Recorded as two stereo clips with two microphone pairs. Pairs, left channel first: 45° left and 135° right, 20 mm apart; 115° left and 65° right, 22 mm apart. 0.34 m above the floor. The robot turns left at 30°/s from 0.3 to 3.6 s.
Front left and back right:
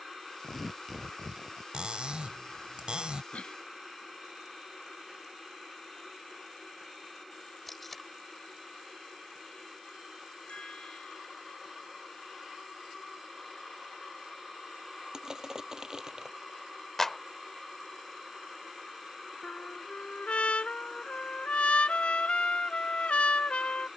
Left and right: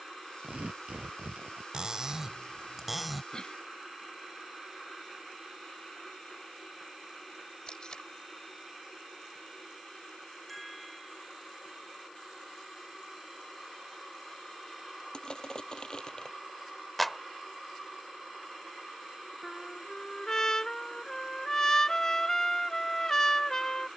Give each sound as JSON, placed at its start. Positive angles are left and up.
{"t": 0.4, "sound": "tearing paper", "azimuth_deg": -40}
{"t": 1.7, "sound": "cutlery clinking", "azimuth_deg": -110}
{"t": 3.3, "sound": "a cough", "azimuth_deg": 65}
{"t": 7.7, "sound": "tape being pulled", "azimuth_deg": 120}
{"t": 10.5, "sound": "a chime", "azimuth_deg": 25}
{"t": 15.1, "sound": "crushing", "azimuth_deg": 170}
{"t": 17.0, "sound": "a clap", "azimuth_deg": 45}
{"t": 19.4, "sound": "a trumpet", "azimuth_deg": 50}